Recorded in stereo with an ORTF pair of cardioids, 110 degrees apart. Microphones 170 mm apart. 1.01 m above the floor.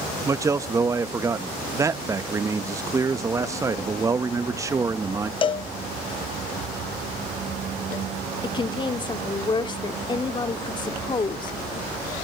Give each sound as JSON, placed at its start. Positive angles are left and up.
{"t": 0.2, "sound": "a man speaking", "azimuth_deg": -20, "distance_m": 1.0}
{"t": 5.4, "sound": "a cowbell", "azimuth_deg": 30, "distance_m": 0.5}
{"t": 8.4, "sound": "a woman speaking", "azimuth_deg": 30, "distance_m": 2.0}